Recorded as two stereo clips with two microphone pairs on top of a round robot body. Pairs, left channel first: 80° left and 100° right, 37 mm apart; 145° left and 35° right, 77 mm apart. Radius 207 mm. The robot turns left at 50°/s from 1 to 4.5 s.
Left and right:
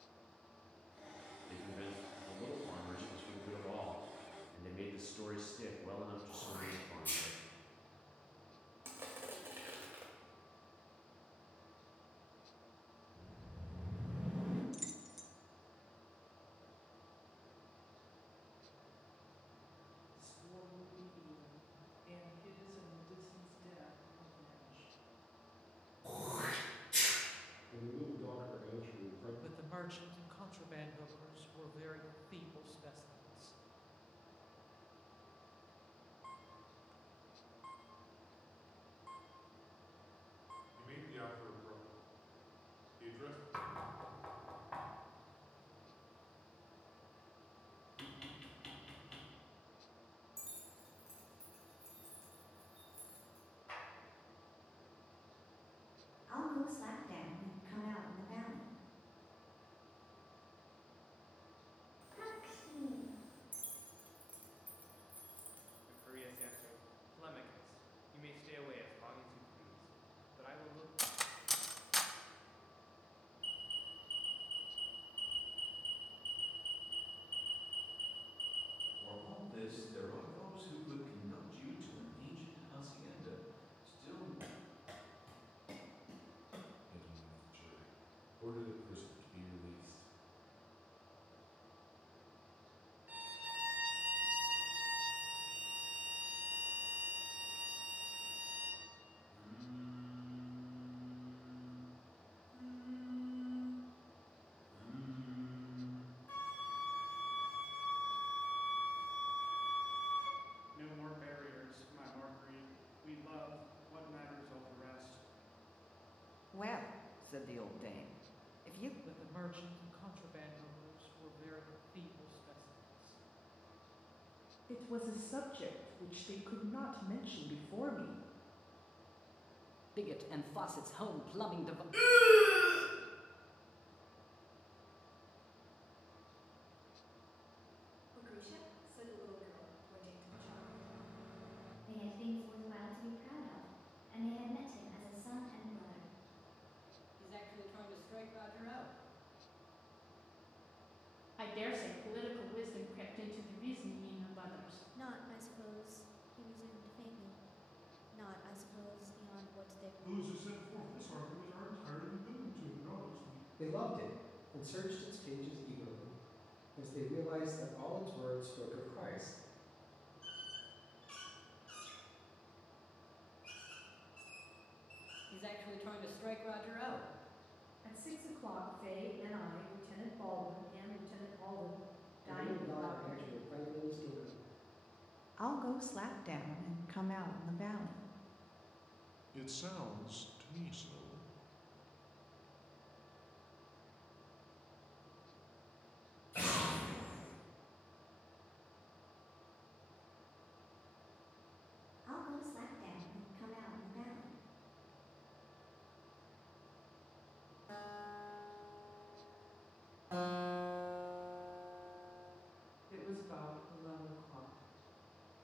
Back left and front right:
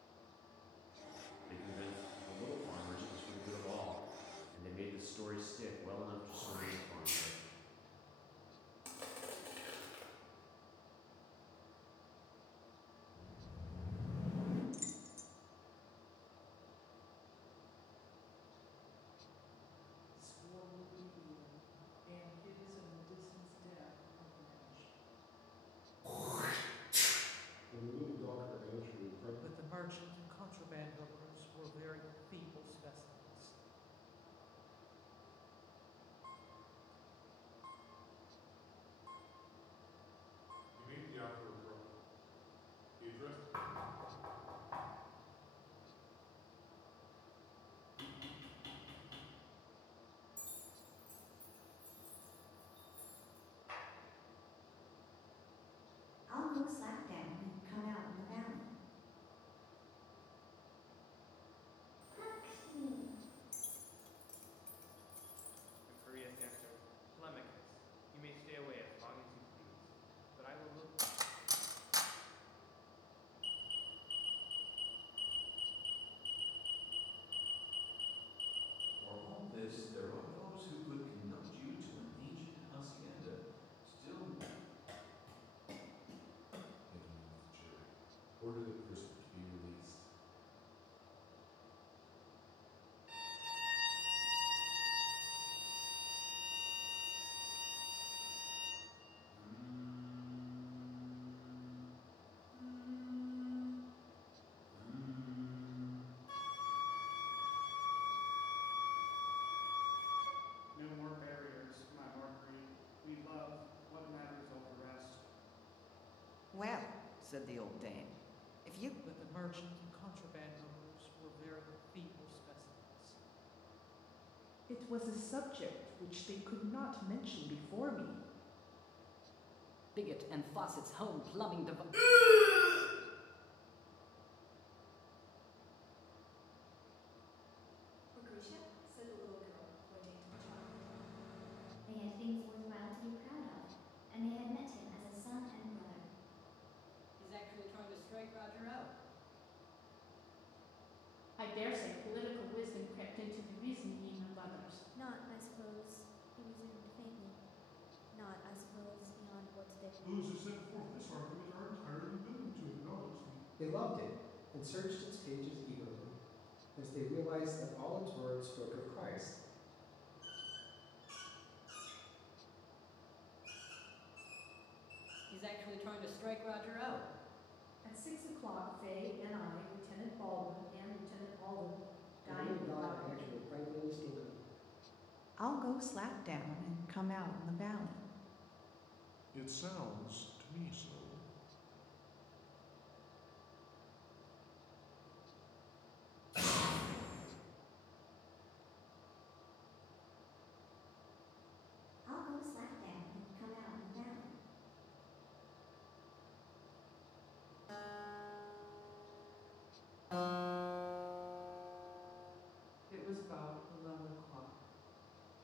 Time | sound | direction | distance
1.5 | a man speaking | straight behind | 1.1 m
6.3 | throat clearing | 80° left | 1.9 m
8.8 | crushing | 100° right | 0.8 m
13.2 | a whoosh | 165° right | 0.7 m
14.7 | keys jangling | 25° right | 0.7 m
20.1 | a woman speaking | 140° left | 2 m
26.0 | throat clearing | 10° left | 2.5 m
27.7 | a man speaking | 20° left | 2 m
29.4 | a man speaking | 10° right | 0.9 m
36.2 | a camera shutter | 25° right | 0.8 m
40.8 | a man speaking | 30° right | 1.9 m
43.5 | knocking | 5° left | 1.2 m
50.4 | keys jangling | 20° right | 2 m
53.7 | a clap | 35° left | 3 m
56.3 | a woman speaking | 35° left | 3 m
62.0 | a child speaking | 20° right | 1.7 m
63.5 | keys jangling | 135° right | 1.0 m
65.9 | a man speaking | 165° right | 0.9 m
71.0 | cutlery clinking | 5° right | 0.5 m
73.4 | an alarm | 85° left | 1.8 m
79.0 | a man speaking | 20° left | 2.5 m
84.4 | running footsteps | 70° right | 0.9 m
86.9 | a man speaking | 85° right | 2 m
93.1 | a violin | 110° right | 0.9 m
99.3 | singing | 10° right | 1.4 m
106.3 | a flute | 110° left | 0.6 m
110.7 | a man speaking | 160° left | 1.3 m
116.5 | a man speaking | 70° left | 0.8 m
119.0 | a man speaking | 135° right | 1.0 m
124.7 | a woman speaking | 80° left | 0.8 m
130.0 | a man speaking | 40° left | 0.8 m
131.9 | a scream | 10° left | 2.5 m
138.2 | a woman speaking | 80° right | 1.7 m
140.3 | a microwave | 130° right | 0.8 m
141.9 | a woman speaking | 55° left | 1.5 m
147.2 | a man speaking | 45° left | 1.5 m
151.4 | a woman speaking | 150° left | 1.2 m
154.9 | a woman speaking | 175° left | 0.9 m
160.0 | a man speaking | 35° left | 3 m
163.6 | a man speaking | 95° left | 1.3 m
170.2 | a squeak | 20° left | 0.9 m
175.3 | a man speaking | 40° left | 1.1 m
177.8 | a woman speaking | 85° right | 1.6 m
182.3 | a man speaking | 45° left | 1.2 m
185.4 | a woman speaking | 95° left | 0.8 m
189.3 | a man speaking | 175° left | 0.8 m
196.3 | an explosion | 105° left | 2 m
202.0 | a woman speaking | 5° left | 1.3 m
207.7 | a guitar | 55° left | 0.8 m
210.1 | a guitar | 105° right | 1.1 m
212.9 | a woman speaking | 40° left | 2.5 m